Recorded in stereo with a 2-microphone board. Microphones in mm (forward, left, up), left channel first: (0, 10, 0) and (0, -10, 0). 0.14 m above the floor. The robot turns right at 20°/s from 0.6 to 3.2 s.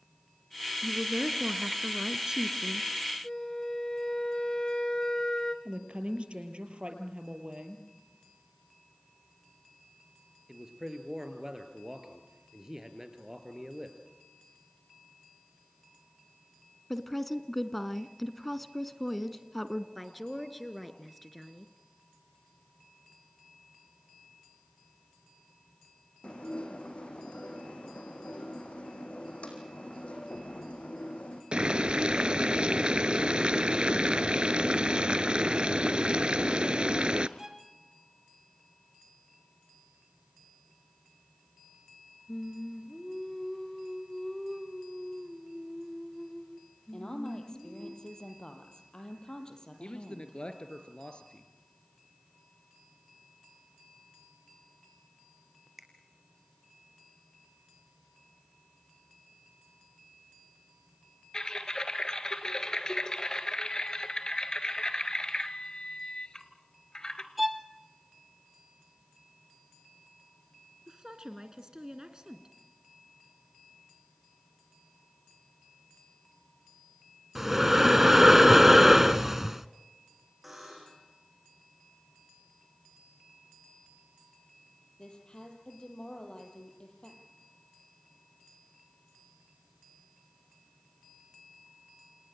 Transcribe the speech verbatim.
You will therefore have to write cheaply. And the cunning stranger frightened him away. It was pretty warm weather for walking, and he had meant to offer me a lift. For the present, goodbye, and a prosperous voyage outward. By George, you're right, Master Johnny. In all my experiences and thoughts, I am conscious of even to the neglect of her philosophy. You flatter my Castilian accent. This has a demoralizing effect.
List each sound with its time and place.
0.8 s a woman speaking: 80° right, 1.4 m; by 2.9 s 40° right, 1.4 m
3.2 s a flute: 40° left (ahead or behind), 1.7 m
5.7 s a woman speaking: 65° right (ahead or behind), 3.5 m
10.5 s a man speaking: 25° right (ahead or behind), 3 m
16.9 s a woman speaking: 10° left (ahead or behind), 1.3 m
19.9 s a woman speaking: centre (ahead or behind), 1.6 m
26.2 s dishes clattering: 80° left, 4.5 m
31.5 s boiling: 55° right (ahead or behind), 0.8 m
37.4 s a violin: 30° right (ahead or behind), 2 m
42.3 s singing: 5° right (ahead or behind), 3 m
46.9 s a woman speaking: 40° left (ahead or behind), 4.5 m
49.8 s a man speaking: 60° left (ahead or behind), 2.5 m
55.8 s a finger snap: 15° right (ahead or behind), 3 m
61.3 s typing on a keyboard: 35° left (ahead or behind), 1.3 m
67.4 s a violin: 10° right (ahead or behind), 1.1 m
70.9 s a woman speaking: 35° right (ahead or behind), 1.7 m
77.3 s breathing: 15° right (ahead or behind), 0.8 m
80.4 s a buzzer: 5° right (ahead or behind), 6.5 m
85.0 s a woman speaking: 45° left (ahead or behind), 4.5 m